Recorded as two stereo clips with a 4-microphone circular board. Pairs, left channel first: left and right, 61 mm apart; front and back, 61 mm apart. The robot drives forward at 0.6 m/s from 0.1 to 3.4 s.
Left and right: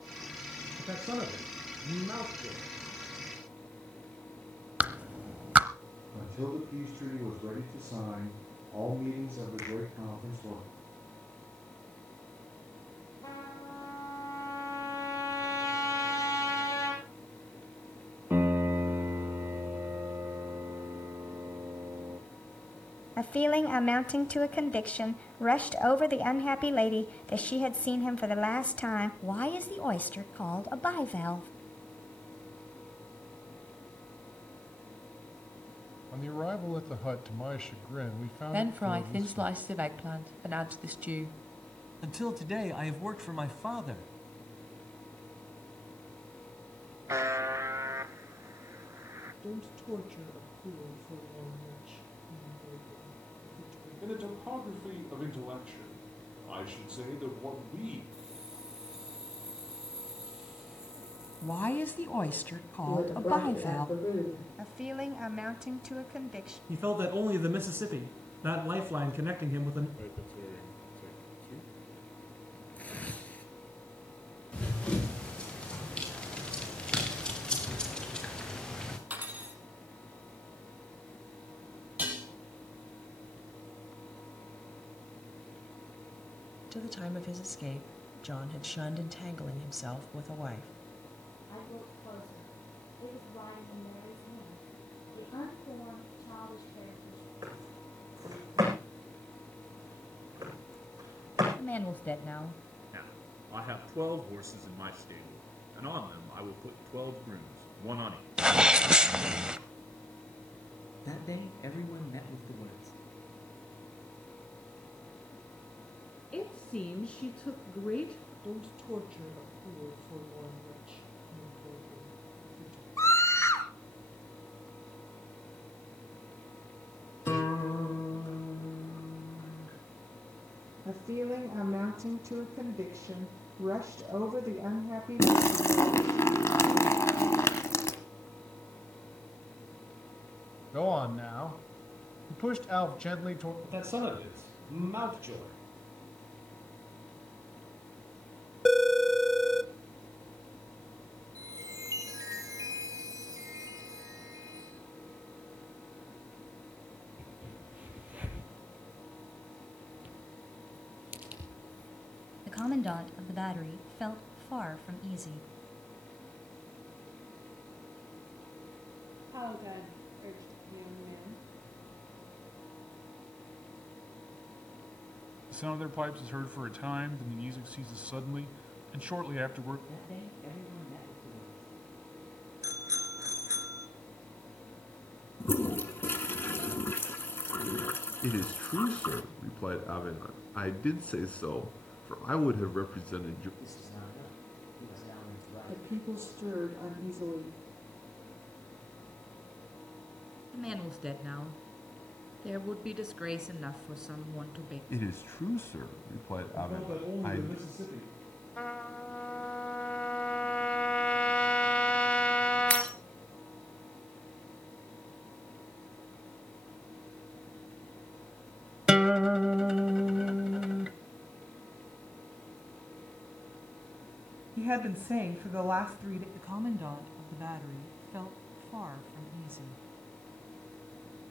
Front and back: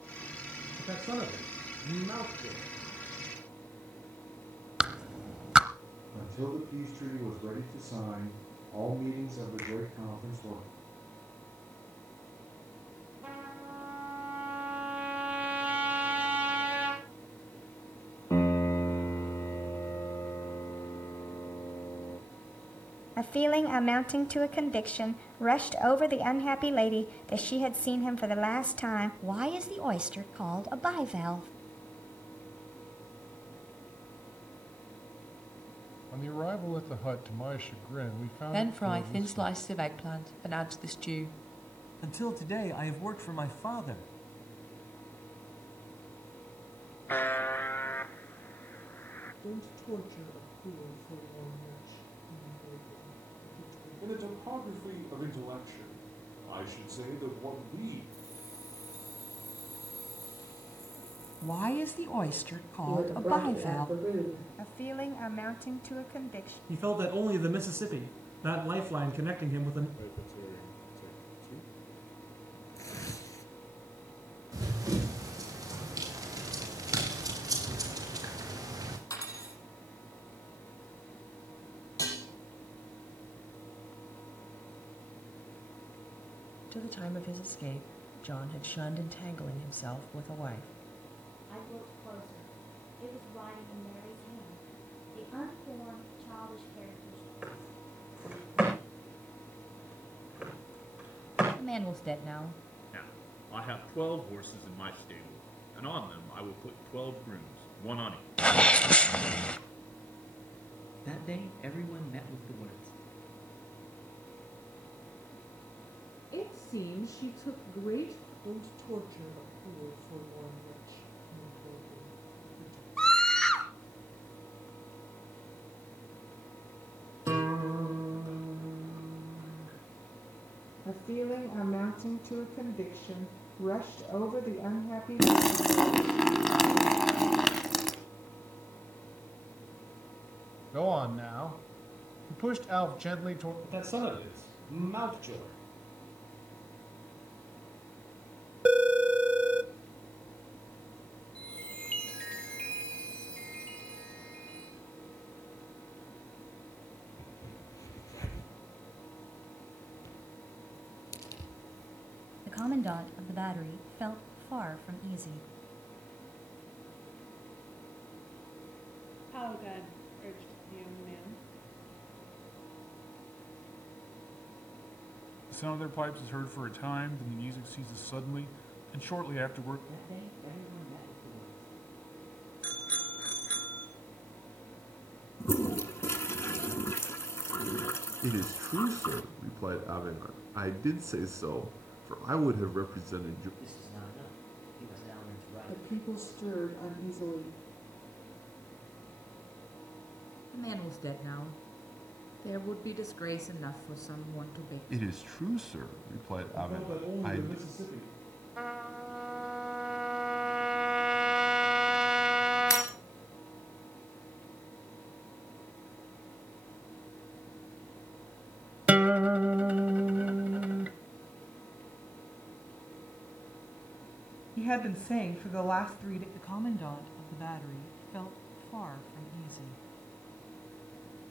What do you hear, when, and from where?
0.8 s a man speaking: 135° right, 3.5 m; by 2.7 s 150° right, 4 m
4.8 s a clap: 120° right, 0.8 m
6.1 s a man speaking: 140° right, 6.5 m
9.6 s a finger snap: 130° right, 9.5 m
13.2 s a trumpet: 115° left, 6 m
18.3 s a piano: 35° right, 4 m
23.2 s a woman speaking: 45° left, 1.2 m
29.2 s a woman speaking: 120° left, 1.1 m
36.1 s a man speaking: 30° left, 1.1 m
38.5 s a woman speaking: 70° right, 1.3 m
42.0 s a man speaking: 10° right, 1.5 m
47.1 s a buzzer: 55° right, 0.7 m
49.4 s a woman speaking: 10° right, 6 m
54.0 s a man speaking: 165° right, 8 m
58.1 s keys jangling: 10° right, 5 m
61.4 s a woman speaking: 45° left, 1.7 m
62.9 s a woman speaking: 125° left, 8.5 m
64.6 s a woman speaking: 20° right, 1.3 m
66.7 s a man speaking: 135° right, 2.5 m
70.0 s tearing paper: 25° left, 2.5 m
74.5 s running footsteps: 160° left, 8 m; by 79.0 s 170° left, 4 m
79.1 s cutlery clinking: 30° right, 4 m
82.0 s dishes clattering: 25° right, 5 m
86.7 s a woman speaking: 5° right, 1.5 m
91.5 s a woman speaking: 85° left, 6.5 m
97.4 s a drawer: 105° right, 8.5 m
101.6 s a woman speaking: 75° left, 1.1 m
102.9 s a man speaking: 60° right, 3 m
108.4 s a sneeze: 35° right, 1.0 m
111.0 s a man speaking: 70° left, 4.5 m
116.3 s a woman speaking: 20° left, 2.5 m
118.4 s a woman speaking: 165° right, 6 m
123.0 s a scream: 75° left, 2.5 m
127.3 s a guitar: 140° left, 6 m
130.8 s a woman speaking: 50° right, 5.5 m
135.2 s a splash: 85° left, 1.3 m
140.7 s a man speaking: 125° left, 1.2 m
143.6 s a man speaking: 135° right, 6 m
148.7 s a phone ringing: 175° left, 0.5 m
151.3 s a chime: 75° right, 5.5 m
157.2 s a crack: 25° right, 3.5 m
162.5 s a woman speaking: 175° right, 1.5 m
169.3 s a woman speaking: 75° right, 6.5 m
175.5 s a man speaking: 35° right, 1.2 m
179.9 s a man speaking: 160° left, 5.5 m
182.6 s a bicycle bell: 65° right, 3 m
185.4 s a toilet flushing: 40° left, 1.4 m
188.2 s a man speaking: 155° left, 2.5 m
193.6 s a man speaking: 105° left, 5.5 m
195.7 s a woman speaking: 45° right, 7 m
200.5 s a woman speaking: 15° right, 2.5 m
204.9 s a man speaking: 100° left, 1.4 m
206.6 s a man speaking: 140° right, 5 m
208.6 s a trumpet: 115° left, 1.3 m
212.7 s breaking glass: 20° left, 2.5 m
218.9 s a guitar: 155° right, 1.1 m
224.6 s a woman speaking: 65° right, 1.6 m
226.3 s a woman speaking: 50° right, 1.6 m